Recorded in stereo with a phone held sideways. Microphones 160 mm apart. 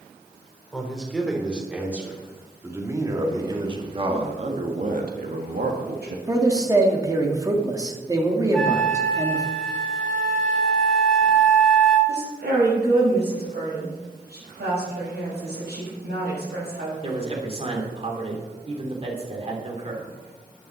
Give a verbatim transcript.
On his giving this answer, the demeanor of the image of God underwent a remarkable change. Further staying appearing fruitless, they were realized and... This is very good, Missus Vernon. She clasped her hands as if she could not express how... There was every sign of poverty. Even the bedstead had no curtain.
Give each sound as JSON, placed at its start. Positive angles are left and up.
{"t": 0.7, "sound": "a man speaking", "side_deg": 0, "distance_m": 4.0}
{"t": 6.3, "sound": "a man speaking", "side_deg": -20, "distance_m": 2.5}
{"t": 8.5, "sound": "a flute", "side_deg": 5, "distance_m": 5.0}
{"t": 12.1, "sound": "a woman speaking", "side_deg": -90, "distance_m": 7.0}
{"t": 17.0, "sound": "a man speaking", "side_deg": -40, "distance_m": 3.0}